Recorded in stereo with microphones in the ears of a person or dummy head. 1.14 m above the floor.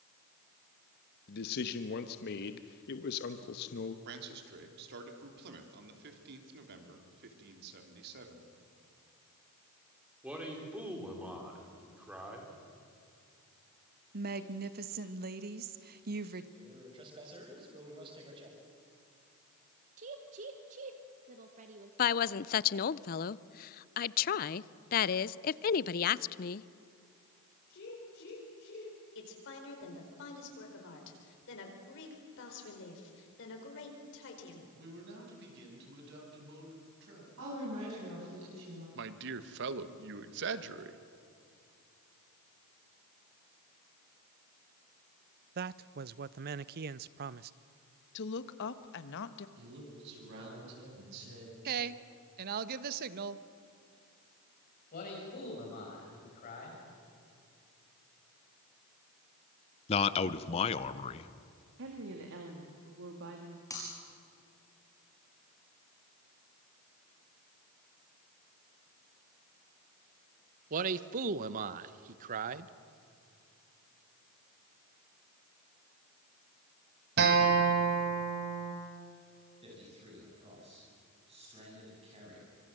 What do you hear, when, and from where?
1.3 s a man speaking: 55° left (ahead or behind), 1.0 m
4.0 s a man speaking: 55° right (ahead or behind), 3 m
10.2 s a man speaking: 10° right (ahead or behind), 4 m
14.1 s a woman speaking: 50° right (ahead or behind), 1.3 m
16.6 s a man speaking: 30° right (ahead or behind), 6.5 m
20.0 s a woman speaking: 45° right (ahead or behind), 1.4 m
22.0 s a woman speaking: 45° left (ahead or behind), 0.6 m
27.7 s a woman speaking: 55° left (ahead or behind), 4.5 m
29.1 s a woman speaking: 65° left (ahead or behind), 5 m
34.8 s a man speaking: 60° right (ahead or behind), 7 m
37.4 s a woman speaking: 80° right, 9.5 m
39.0 s a man speaking: 65° right (ahead or behind), 1.5 m
45.5 s a man speaking: 50° right (ahead or behind), 0.6 m
48.1 s a woman speaking: 65° left (ahead or behind), 1.2 m
49.6 s a man speaking: 60° right (ahead or behind), 9 m
51.6 s a woman speaking: 50° right (ahead or behind), 1.1 m
54.9 s a man speaking: 50° left (ahead or behind), 8 m
59.9 s a man speaking: 30° left (ahead or behind), 0.9 m
61.8 s a woman speaking: 65° right (ahead or behind), 2 m
63.7 s breaking glass: 15° left (ahead or behind), 4.5 m
70.7 s a man speaking: 45° right (ahead or behind), 1.0 m
77.2 s a guitar: 60° right (ahead or behind), 3.5 m
79.6 s a man speaking: 30° right (ahead or behind), 7.5 m